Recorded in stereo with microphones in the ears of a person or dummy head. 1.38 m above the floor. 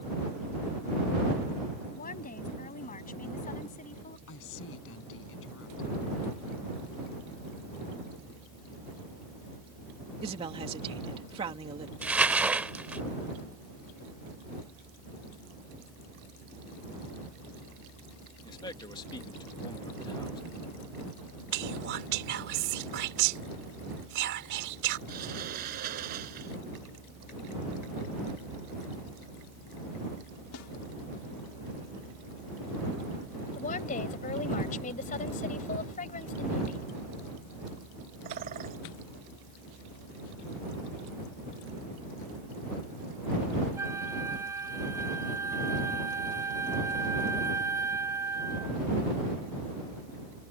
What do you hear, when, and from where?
1.9 s a woman speaking: 50° left (ahead or behind); by 4.2 s 40° left (ahead or behind)
4.3 s a woman speaking: 70° left (ahead or behind)
10.2 s a woman speaking: 35° right (ahead or behind)
12.0 s crumpling: 5° right (ahead or behind)
18.4 s a man speaking: 20° left (ahead or behind)
21.5 s whispering: 70° right (ahead or behind)
25.1 s a sliding door: 55° right (ahead or behind)
30.5 s a snare drum: 75° left (ahead or behind)
33.5 s a woman speaking: 40° left (ahead or behind)
38.2 s a bird: 50° right (ahead or behind)
43.7 s a flute: 15° right (ahead or behind)